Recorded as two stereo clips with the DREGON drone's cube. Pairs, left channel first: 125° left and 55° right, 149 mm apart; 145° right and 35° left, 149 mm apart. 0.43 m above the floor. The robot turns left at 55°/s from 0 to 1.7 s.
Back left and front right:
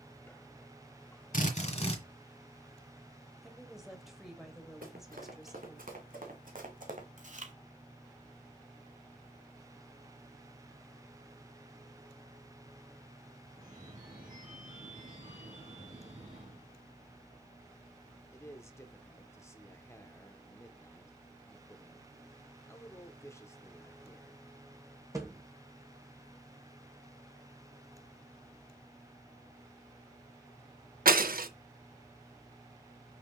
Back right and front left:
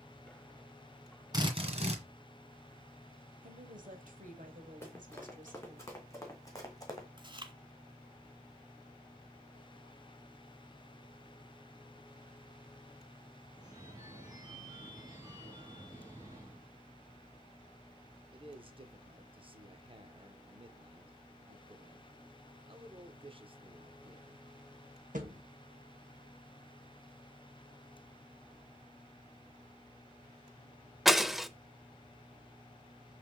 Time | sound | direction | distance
1.3 | a drill | 100° left | 1.5 m
3.4 | a woman speaking | 30° left | 1.7 m
4.8 | running footsteps | 70° right | 3 m
7.2 | chewing | 25° right | 1.0 m
13.5 | a phone ringing | 30° right | 2.5 m
18.3 | a man speaking | 60° left | 0.9 m
25.1 | a thud | 10° left | 1.3 m
31.1 | breaking glass | 55° right | 0.6 m